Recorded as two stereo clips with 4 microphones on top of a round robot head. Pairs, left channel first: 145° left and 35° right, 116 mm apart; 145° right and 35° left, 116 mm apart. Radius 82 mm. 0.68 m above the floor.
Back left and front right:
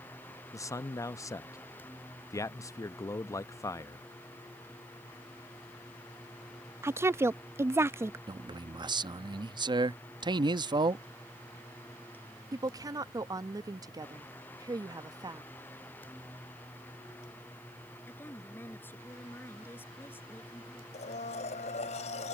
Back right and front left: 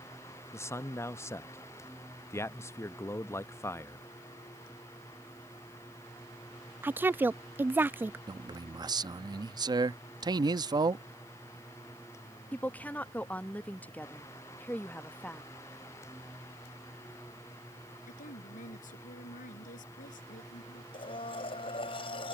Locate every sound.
0.5 s a man speaking: 175° left
6.8 s a woman speaking: 10° right
8.3 s a man speaking: 5° right
12.5 s a woman speaking: 75° right
18.1 s a woman speaking: 145° right
20.9 s a blender: 170° left